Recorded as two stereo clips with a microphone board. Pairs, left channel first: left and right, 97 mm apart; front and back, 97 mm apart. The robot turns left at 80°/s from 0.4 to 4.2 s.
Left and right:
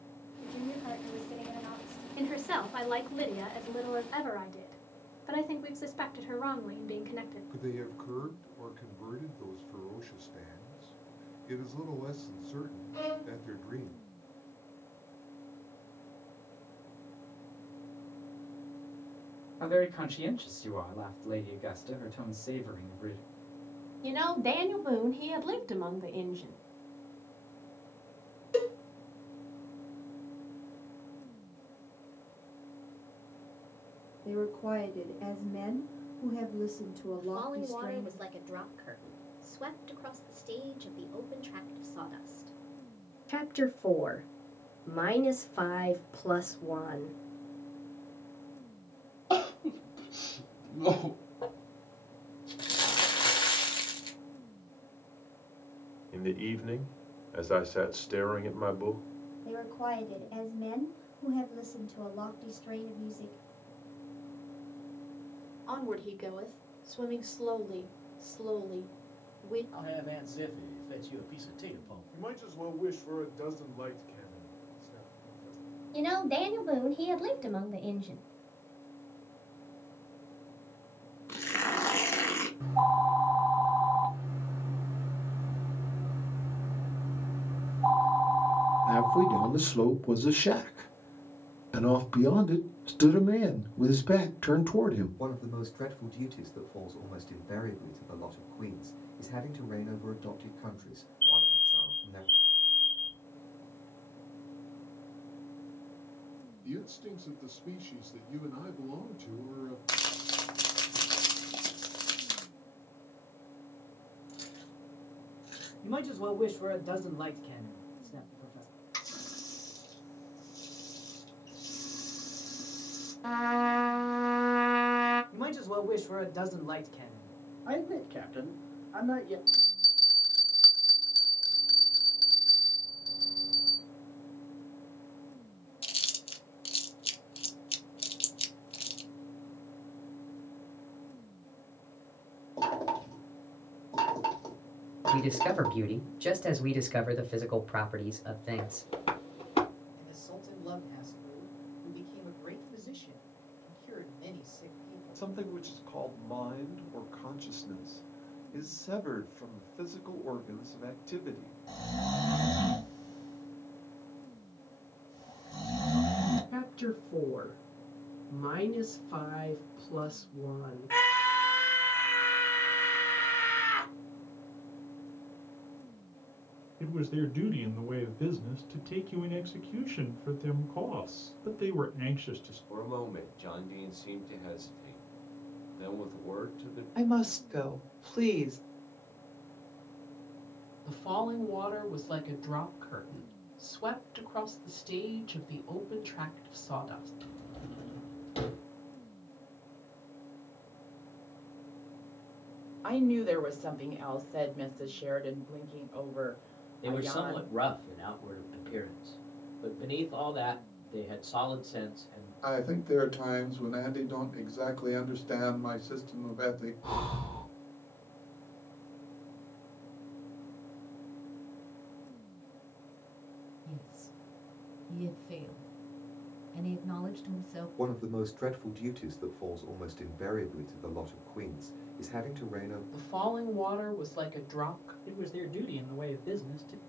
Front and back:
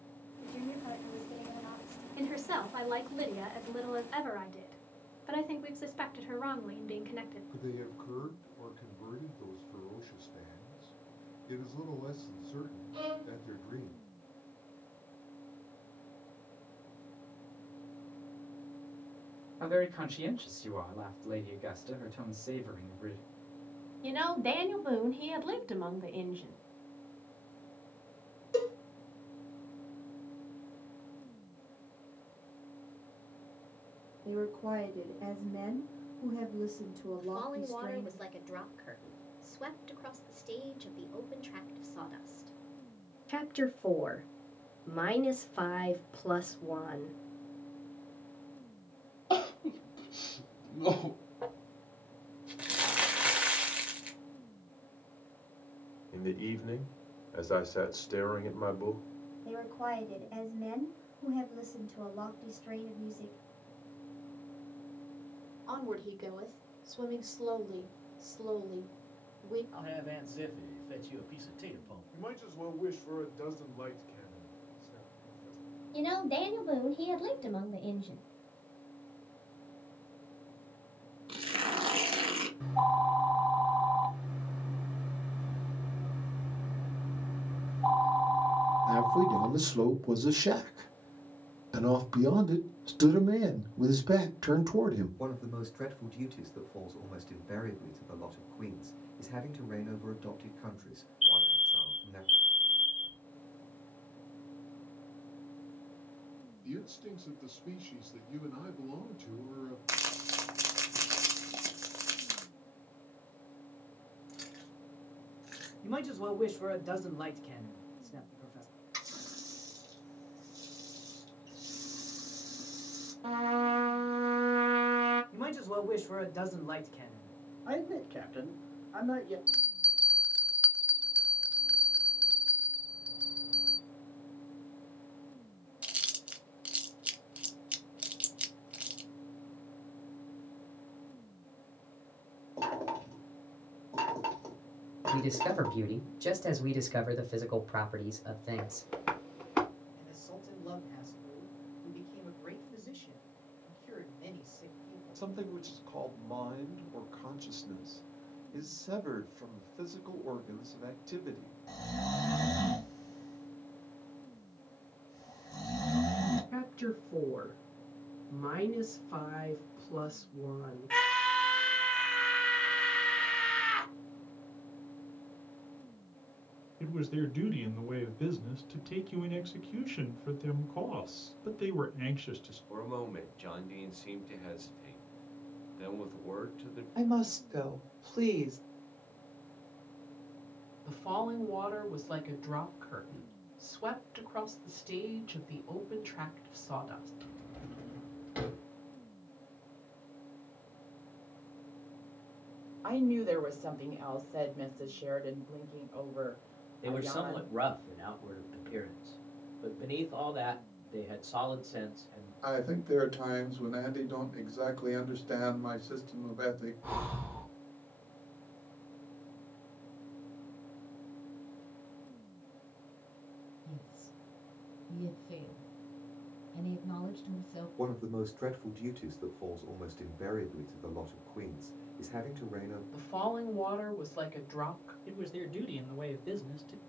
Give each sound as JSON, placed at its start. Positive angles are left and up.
{"t": 0.4, "sound": "a woman speaking", "azimuth_deg": 75, "distance_m": 1.5}
{"t": 2.2, "sound": "a woman speaking", "azimuth_deg": -135, "distance_m": 1.2}
{"t": 7.5, "sound": "a man speaking", "azimuth_deg": 5, "distance_m": 1.5}
{"t": 12.9, "sound": "a violin", "azimuth_deg": 150, "distance_m": 0.7}
{"t": 19.6, "sound": "a man speaking", "azimuth_deg": 140, "distance_m": 1.4}
{"t": 24.0, "sound": "a woman speaking", "azimuth_deg": -115, "distance_m": 1.0}
{"t": 28.5, "sound": "a cowbell", "azimuth_deg": 20, "distance_m": 1.6}
{"t": 34.2, "sound": "a woman speaking", "azimuth_deg": 150, "distance_m": 1.3}
{"t": 37.2, "sound": "a woman speaking", "azimuth_deg": -90, "distance_m": 0.8}
{"t": 43.3, "sound": "a woman speaking", "azimuth_deg": 60, "distance_m": 0.8}
{"t": 49.3, "sound": "crying", "azimuth_deg": 45, "distance_m": 1.5}
{"t": 51.4, "sound": "crumpling", "azimuth_deg": 105, "distance_m": 0.9}
{"t": 56.1, "sound": "a man speaking", "azimuth_deg": 15, "distance_m": 1.1}
{"t": 59.5, "sound": "a woman speaking", "azimuth_deg": 110, "distance_m": 2.5}
{"t": 65.7, "sound": "a woman speaking", "azimuth_deg": 165, "distance_m": 1.4}
{"t": 69.7, "sound": "a man speaking", "azimuth_deg": 125, "distance_m": 1.8}
{"t": 72.1, "sound": "a man speaking", "azimuth_deg": 50, "distance_m": 1.7}
{"t": 75.9, "sound": "a woman speaking", "azimuth_deg": 0, "distance_m": 1.6}
{"t": 81.3, "sound": "tearing paper", "azimuth_deg": 155, "distance_m": 0.8}
{"t": 82.6, "sound": "a phone ringing", "azimuth_deg": -110, "distance_m": 0.8}
{"t": 88.9, "sound": "a man speaking", "azimuth_deg": 155, "distance_m": 1.0}
{"t": 95.2, "sound": "a man speaking", "azimuth_deg": 100, "distance_m": 2.0}
{"t": 101.2, "sound": "a fire alarm", "azimuth_deg": 110, "distance_m": 1.7}
{"t": 106.6, "sound": "a man speaking", "azimuth_deg": -115, "distance_m": 1.4}
{"t": 109.9, "sound": "crumpling", "azimuth_deg": 125, "distance_m": 0.6}
{"t": 114.3, "sound": "chewing", "azimuth_deg": 90, "distance_m": 1.8}
{"t": 115.8, "sound": "a man speaking", "azimuth_deg": 90, "distance_m": 1.9}
{"t": 118.9, "sound": "a running tap", "azimuth_deg": 135, "distance_m": 1.2}
{"t": 123.2, "sound": "a trumpet", "azimuth_deg": 180, "distance_m": 0.7}
{"t": 125.3, "sound": "a man speaking", "azimuth_deg": 55, "distance_m": 1.2}
{"t": 127.7, "sound": "a man speaking", "azimuth_deg": -145, "distance_m": 1.3}
{"t": 129.5, "sound": "a bell", "azimuth_deg": -110, "distance_m": 0.5}
{"t": 135.8, "sound": "chewing", "azimuth_deg": 105, "distance_m": 0.7}
{"t": 142.6, "sound": "knocking", "azimuth_deg": 130, "distance_m": 1.5}
{"t": 145.1, "sound": "a man speaking", "azimuth_deg": -160, "distance_m": 1.4}
{"t": 148.6, "sound": "tapping", "azimuth_deg": 80, "distance_m": 1.5}
{"t": 150.0, "sound": "a man speaking", "azimuth_deg": 65, "distance_m": 1.7}
{"t": 155.2, "sound": "a man speaking", "azimuth_deg": 145, "distance_m": 1.0}
{"t": 161.7, "sound": "snoring", "azimuth_deg": 50, "distance_m": 1.8}
{"t": 166.5, "sound": "a woman speaking", "azimuth_deg": 65, "distance_m": 2.5}
{"t": 170.9, "sound": "a scream", "azimuth_deg": 70, "distance_m": 0.8}
{"t": 176.8, "sound": "a man speaking", "azimuth_deg": -90, "distance_m": 1.2}
{"t": 182.7, "sound": "a man speaking", "azimuth_deg": 80, "distance_m": 1.0}
{"t": 186.9, "sound": "a woman speaking", "azimuth_deg": -170, "distance_m": 1.1}
{"t": 190.8, "sound": "a woman speaking", "azimuth_deg": 115, "distance_m": 2.5}
{"t": 197.2, "sound": "a drawer", "azimuth_deg": 105, "distance_m": 2.0}
{"t": 202.8, "sound": "a woman speaking", "azimuth_deg": -170, "distance_m": 1.4}
{"t": 206.8, "sound": "a man speaking", "azimuth_deg": 125, "distance_m": 1.9}
{"t": 212.4, "sound": "a man speaking", "azimuth_deg": 135, "distance_m": 2.0}
{"t": 216.8, "sound": "breathing", "azimuth_deg": 110, "distance_m": 1.5}
{"t": 223.7, "sound": "a woman speaking", "azimuth_deg": 0, "distance_m": 1.6}
{"t": 227.8, "sound": "a man speaking", "azimuth_deg": -175, "distance_m": 1.0}
{"t": 232.9, "sound": "a woman speaking", "azimuth_deg": 60, "distance_m": 2.0}
{"t": 235.1, "sound": "a man speaking", "azimuth_deg": 90, "distance_m": 1.4}